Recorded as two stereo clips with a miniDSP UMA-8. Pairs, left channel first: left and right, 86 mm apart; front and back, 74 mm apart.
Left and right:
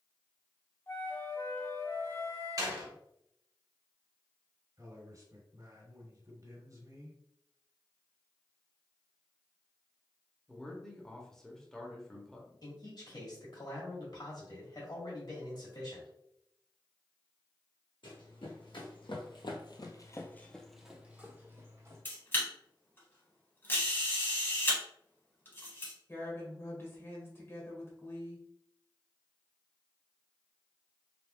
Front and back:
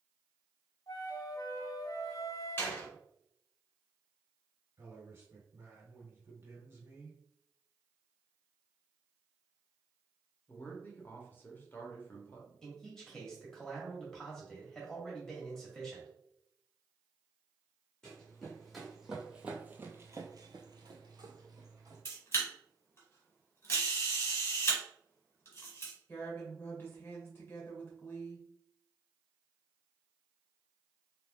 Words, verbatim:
How I respect man when he condemns me. Where the officer started from putting. In each case, the collateral deposited had already been insufficient. Garvin rubbed his hands together with glee.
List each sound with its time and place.
0.9 s a flute: 30° left, 0.8 m
2.6 s a door slam: 55° right, 1.1 m
4.8 s a man speaking: 130° right, 1.8 m
10.5 s a man speaking: 15° left, 0.9 m
12.6 s a man speaking: 80° left, 1.7 m
18.0 s running footsteps: 80° left, 1.7 m; by 22.0 s 140° right, 1.4 m
22.1 s a camera shutter: 40° left, 1.7 m
26.1 s a woman speaking: 45° left, 1.5 m